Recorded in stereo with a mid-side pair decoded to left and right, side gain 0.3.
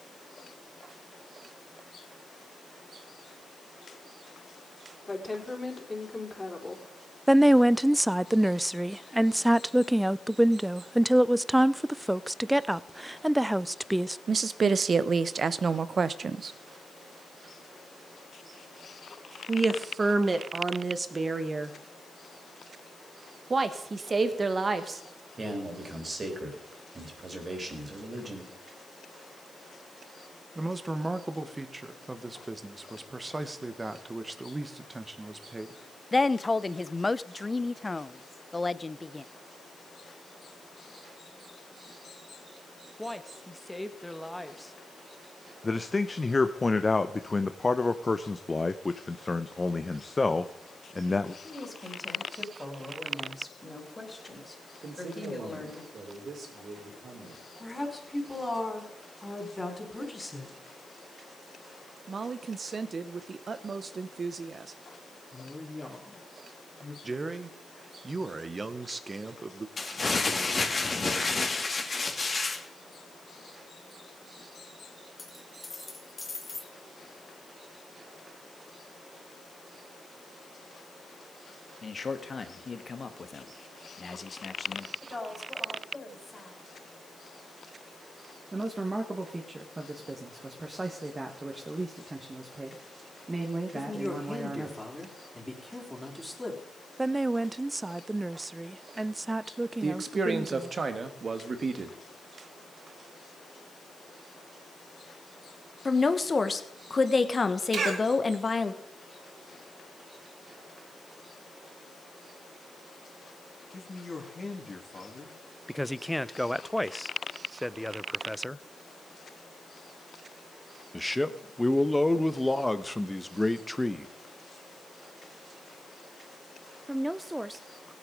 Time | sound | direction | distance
5.1 | a woman speaking | 20° left | 4.5 m
7.3 | a woman speaking | 15° right | 0.5 m
14.3 | a woman speaking | 60° right | 0.7 m
19.5 | a woman speaking | 45° right | 1.2 m
23.5 | a woman speaking | 50° right | 1.5 m
25.4 | a man speaking | 45° right | 3.5 m
30.6 | a man speaking | 30° right | 1.4 m
36.1 | a woman speaking | 20° left | 0.6 m
43.0 | a woman speaking | 5° left | 1.4 m
45.6 | a man speaking | 25° left | 0.7 m
51.4 | a woman speaking | 15° left | 4.5 m
54.8 | a man speaking | 70° right | 3.5 m
57.6 | a woman speaking | 10° left | 4 m
62.1 | a woman speaking | 60° right | 0.7 m
65.3 | a woman speaking | 25° left | 3 m
67.0 | a man speaking | 45° right | 1.2 m
69.8 | crumpling | 40° left | 2.5 m
75.2 | a dropped coin | 30° left | 2.5 m
81.8 | a man speaking | 45° left | 1.5 m
85.0 | a woman speaking | 25° left | 4.5 m
88.5 | a man speaking | 35° right | 1.6 m
93.7 | a man speaking | 10° left | 3.5 m
97.0 | a woman speaking | 30° right | 0.5 m
99.8 | a man speaking | 55° right | 1.5 m
105.8 | a woman speaking | 35° left | 1.3 m
107.7 | a cough | 70° right | 2 m
113.7 | a man speaking | 35° left | 3 m
115.7 | a man speaking | straight ahead | 0.6 m
120.9 | a man speaking | 5° left | 1.1 m
126.9 | a woman speaking | 15° right | 0.6 m